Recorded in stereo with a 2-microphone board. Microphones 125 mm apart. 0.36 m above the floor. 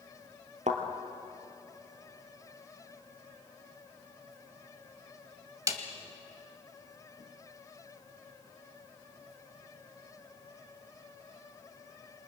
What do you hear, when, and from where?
0.7 s a thud: 75° right (ahead or behind), 2 m
5.7 s a snare drum: 30° right (ahead or behind), 1.8 m